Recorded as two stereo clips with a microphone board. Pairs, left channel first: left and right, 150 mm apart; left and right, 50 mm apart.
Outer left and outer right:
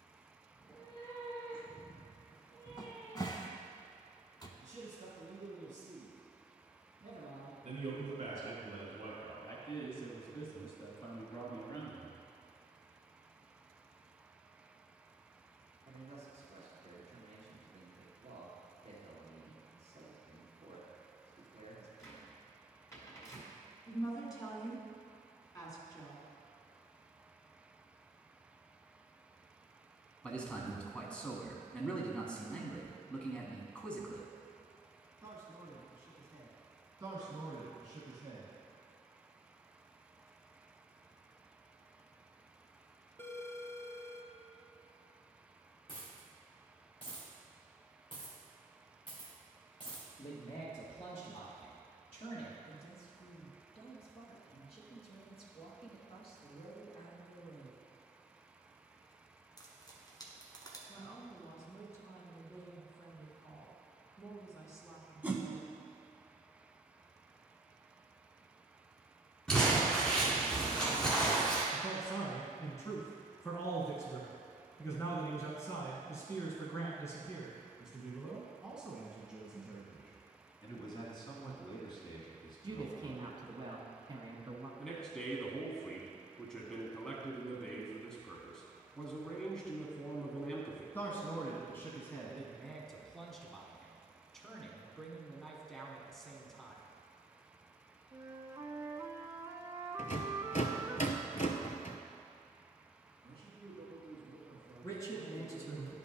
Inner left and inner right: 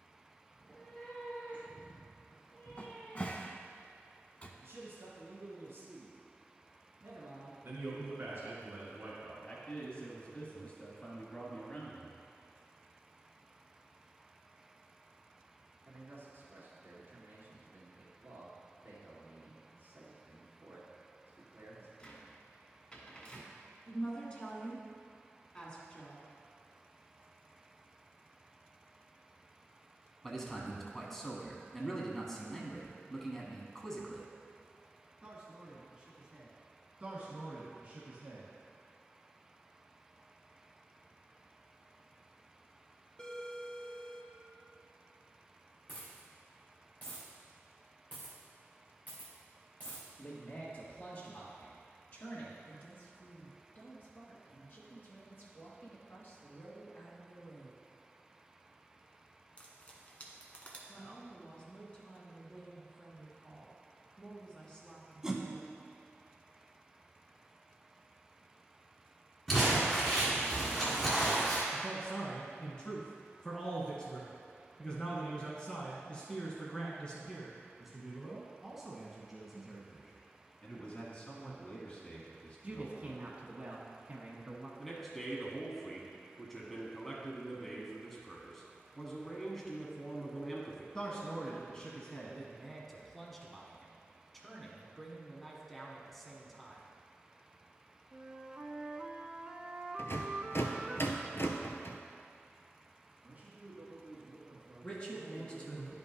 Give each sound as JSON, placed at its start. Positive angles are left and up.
{"t": 0.6, "sound": "a cat meowing", "side_deg": 25, "distance_m": 1.4}
{"t": 2.8, "sound": "a cupboard door", "side_deg": 30, "distance_m": 0.6}
{"t": 4.6, "sound": "a man speaking", "side_deg": -60, "distance_m": 2.0}
{"t": 7.6, "sound": "a man speaking", "side_deg": -50, "distance_m": 2.0}
{"t": 9.4, "sound": "a man speaking", "side_deg": 35, "distance_m": 2.5}
{"t": 15.8, "sound": "a man speaking", "side_deg": -50, "distance_m": 2.0}
{"t": 22.0, "sound": "a cupboard door", "side_deg": 25, "distance_m": 1.7}
{"t": 23.9, "sound": "a woman speaking", "side_deg": 25, "distance_m": 1.7}
{"t": 30.2, "sound": "a man speaking", "side_deg": 10, "distance_m": 1.1}
{"t": 35.2, "sound": "a man speaking", "side_deg": -20, "distance_m": 1.6}
{"t": 37.0, "sound": "a man speaking", "side_deg": -25, "distance_m": 1.4}
{"t": 43.2, "sound": "a phone ringing", "side_deg": 15, "distance_m": 0.6}
{"t": 45.9, "sound": "a dropped coin", "side_deg": 40, "distance_m": 2.5}
{"t": 50.2, "sound": "a man speaking", "side_deg": 45, "distance_m": 2.0}
{"t": 52.7, "sound": "a woman speaking", "side_deg": 45, "distance_m": 1.9}
{"t": 59.6, "sound": "frying", "side_deg": 30, "distance_m": 1.1}
{"t": 60.9, "sound": "a woman speaking", "side_deg": 20, "distance_m": 1.9}
{"t": 65.2, "sound": "a whoosh", "side_deg": -10, "distance_m": 0.7}
{"t": 69.5, "sound": "crumpling", "side_deg": 5, "distance_m": 2.0}
{"t": 71.7, "sound": "a man speaking", "side_deg": 20, "distance_m": 1.3}
{"t": 77.8, "sound": "a man speaking", "side_deg": -5, "distance_m": 1.1}
{"t": 80.6, "sound": "a man speaking", "side_deg": 30, "distance_m": 1.7}
{"t": 82.6, "sound": "a woman speaking", "side_deg": -30, "distance_m": 1.1}
{"t": 84.8, "sound": "a man speaking", "side_deg": 5, "distance_m": 1.1}
{"t": 91.0, "sound": "a man speaking", "side_deg": 15, "distance_m": 1.0}
{"t": 92.3, "sound": "a man speaking", "side_deg": 0, "distance_m": 1.2}
{"t": 98.1, "sound": "a flute", "side_deg": -20, "distance_m": 0.5}
{"t": 100.0, "sound": "a rattle", "side_deg": 60, "distance_m": 0.6}
{"t": 103.2, "sound": "a man speaking", "side_deg": -35, "distance_m": 1.9}
{"t": 104.8, "sound": "a man speaking", "side_deg": 25, "distance_m": 1.7}